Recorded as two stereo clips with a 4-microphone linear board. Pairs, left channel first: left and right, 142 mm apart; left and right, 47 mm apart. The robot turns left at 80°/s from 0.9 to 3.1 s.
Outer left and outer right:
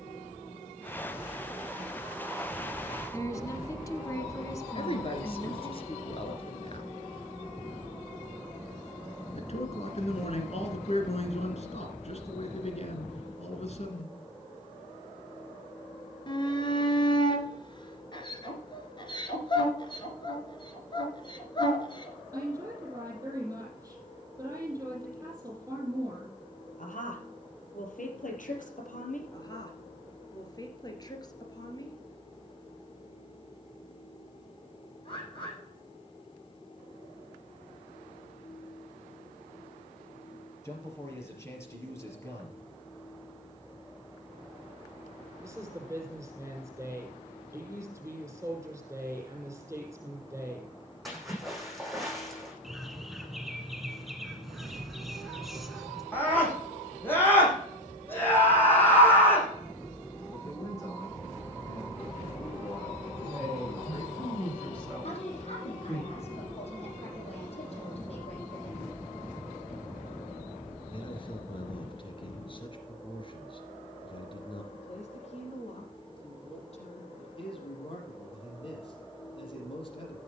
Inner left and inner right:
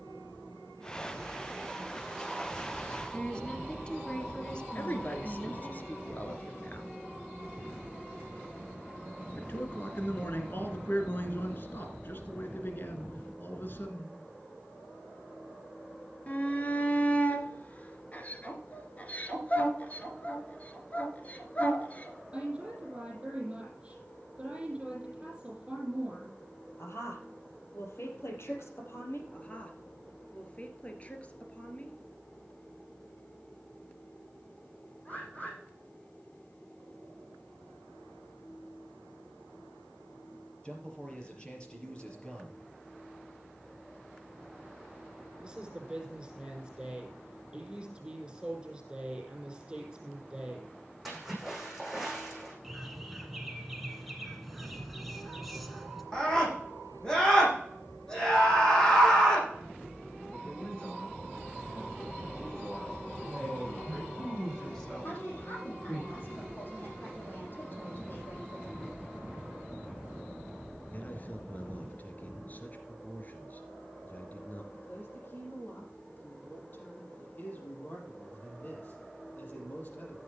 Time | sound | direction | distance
3.1 | a woman speaking | 25° left (ahead or behind) | 1.0 m
4.8 | a woman speaking | 40° left (ahead or behind) | 1.9 m
9.3 | a man speaking | 50° left (ahead or behind) | 1.7 m
16.3 | a shout | 35° left (ahead or behind) | 2.5 m
22.3 | a woman speaking | 20° right (ahead or behind) | 4.5 m
26.8 | a woman speaking | 65° left (ahead or behind) | 4 m
29.3 | a woman speaking | 30° left (ahead or behind) | 2.5 m
35.0 | a bird | 35° left (ahead or behind) | 8 m
40.6 | a man speaking | 20° left (ahead or behind) | 4.5 m
45.4 | a woman speaking | 20° right (ahead or behind) | 5.5 m
51.0 | a splash | centre (ahead or behind) | 9 m
52.6 | a bird | centre (ahead or behind) | 1.8 m
56.1 | a scream | 15° left (ahead or behind) | 7 m
60.3 | a man speaking | 20° left (ahead or behind) | 9.5 m
63.2 | a woman speaking | 10° left (ahead or behind) | 8.5 m
65.0 | a woman speaking | 45° left (ahead or behind) | 5.5 m
70.9 | a man speaking | 40° left (ahead or behind) | 2.5 m
74.7 | a woman speaking | 45° left (ahead or behind) | 6 m
77.4 | a man speaking | 40° left (ahead or behind) | 4 m